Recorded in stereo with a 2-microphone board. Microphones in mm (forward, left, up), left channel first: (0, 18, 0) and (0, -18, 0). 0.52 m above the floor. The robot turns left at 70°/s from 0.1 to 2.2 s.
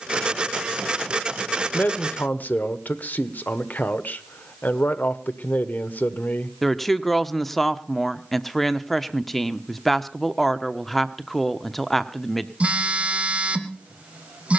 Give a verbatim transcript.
Meg and Conseil took seats on the couch, and right off the Canadian said to me, "There are two girls in the sophomore and three on the freshman team whose basketball ardor will have to cool until after the mid..."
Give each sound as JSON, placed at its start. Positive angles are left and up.
{"t": 1.7, "sound": "a man speaking", "azimuth_deg": 110, "distance_m": 1.3}
{"t": 6.6, "sound": "a woman speaking", "side_deg": 5, "distance_m": 0.9}
{"t": 12.6, "sound": "a phone buzzing", "side_deg": -40, "distance_m": 1.3}